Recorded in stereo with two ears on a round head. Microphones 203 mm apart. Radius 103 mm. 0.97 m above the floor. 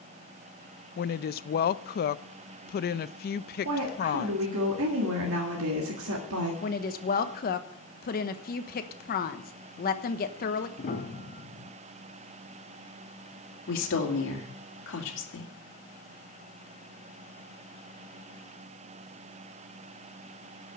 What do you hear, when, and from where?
1.0 s a woman speaking: 45° left (ahead or behind), 0.5 m
3.6 s a woman speaking: 70° right (ahead or behind), 1.9 m
6.6 s a woman speaking: 40° left (ahead or behind), 1.0 m
10.8 s a piano: 40° left (ahead or behind), 1.2 m
13.7 s a woman speaking: 55° left (ahead or behind), 2.5 m